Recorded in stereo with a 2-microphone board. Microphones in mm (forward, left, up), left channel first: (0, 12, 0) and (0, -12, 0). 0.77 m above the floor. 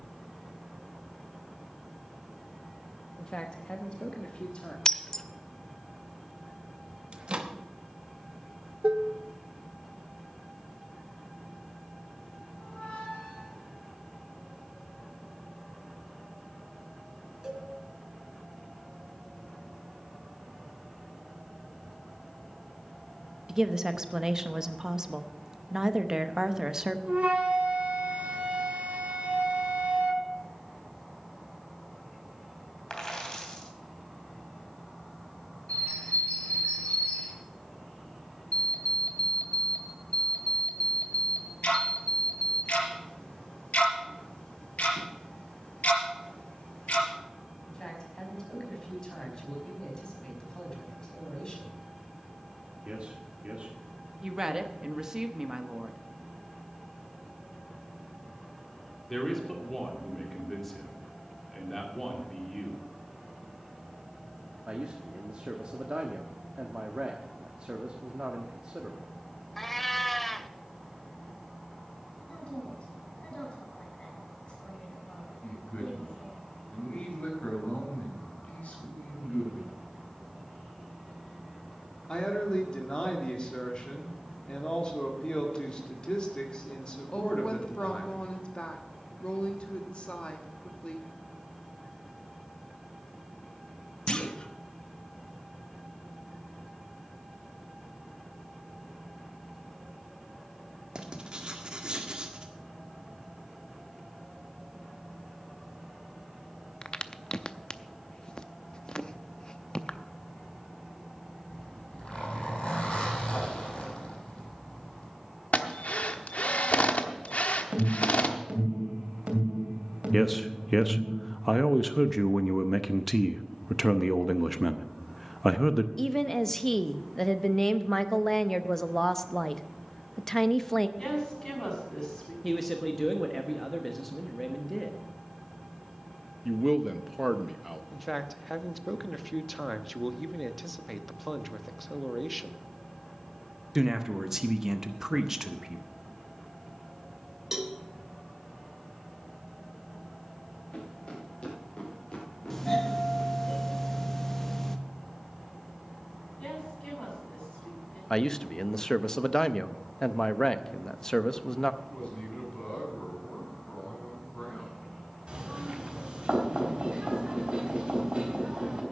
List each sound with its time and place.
3.2 s a man speaking: 40° left (ahead or behind), 0.7 m; by 4.8 s 50° left (ahead or behind), 1.5 m
4.8 s breaking glass: 25° left (ahead or behind), 0.6 m
7.1 s a microwave: 50° right (ahead or behind), 1.1 m
8.8 s dishes clattering: 80° right, 0.8 m
12.6 s a squeak: 60° left (ahead or behind), 6.5 m
17.4 s a cowbell: 25° right (ahead or behind), 3.5 m
23.5 s a woman speaking: 25° right (ahead or behind), 0.8 m
27.1 s a flute: 75° right (ahead or behind), 2.5 m
32.9 s a dropped coin: 30° left (ahead or behind), 2.5 m
35.7 s a bird: 70° left (ahead or behind), 3 m
38.5 s an alarm clock: 50° left (ahead or behind), 1.5 m
41.6 s ticking: 85° left, 5 m
47.7 s a man speaking: 30° left (ahead or behind), 5 m
52.9 s a man speaking: 45° right (ahead or behind), 2 m
54.2 s a woman speaking: 25° right (ahead or behind), 1.1 m
59.1 s a man speaking: 10° left (ahead or behind), 2.5 m
64.7 s a man speaking: 45° right (ahead or behind), 1.1 m
69.6 s a cat meowing: 10° left (ahead or behind), 0.6 m
72.3 s a woman speaking: 50° left (ahead or behind), 7 m
75.4 s a man speaking: 80° left, 5 m
82.1 s a man speaking: 40° left (ahead or behind), 2 m
87.1 s a woman speaking: 50° left (ahead or behind), 1.2 m
94.1 s a clunk: 40° left (ahead or behind), 1.0 m
101.0 s writing: 40° right (ahead or behind), 1.5 m
106.8 s a crack: 35° left (ahead or behind), 0.6 m
111.5 s a zipper: 50° left (ahead or behind), 8 m
115.5 s a drill: 80° left, 1.0 m
117.7 s an alarm: 65° right (ahead or behind), 2.5 m
120.1 s a man speaking: centre (ahead or behind), 0.6 m
126.0 s a woman speaking: 15° left (ahead or behind), 0.7 m
131.0 s a woman speaking: 25° left (ahead or behind), 5.5 m
132.4 s a man speaking: 5° left (ahead or behind), 1.1 m
136.4 s a man speaking: 5° right (ahead or behind), 0.5 m
137.9 s a man speaking: centre (ahead or behind), 0.7 m
143.8 s a man speaking: 20° right (ahead or behind), 0.7 m
147.5 s a cowbell: 20° right (ahead or behind), 1.4 m
150.7 s footsteps: 55° left (ahead or behind), 6.5 m; by 153.3 s 40° left (ahead or behind), 3.5 m
152.5 s a doorbell: 15° left (ahead or behind), 0.9 m
156.4 s a woman speaking: 50° left (ahead or behind), 7.5 m
158.1 s a man speaking: 25° left (ahead or behind), 0.5 m
161.8 s a man speaking: 50° left (ahead or behind), 7.5 m
165.3 s knocking: 45° right (ahead or behind), 4 m